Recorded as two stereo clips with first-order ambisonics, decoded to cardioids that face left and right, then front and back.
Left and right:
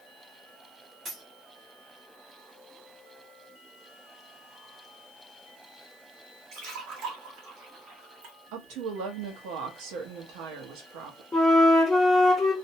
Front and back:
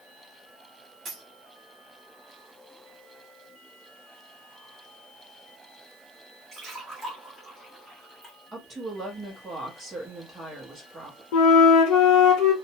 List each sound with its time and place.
1.1 s a dropped coin: 120° right, 1.0 m
6.5 s a splash: 85° right, 1.1 m
8.5 s a woman speaking: 100° right, 0.9 m
11.3 s a flute: 10° left, 1.0 m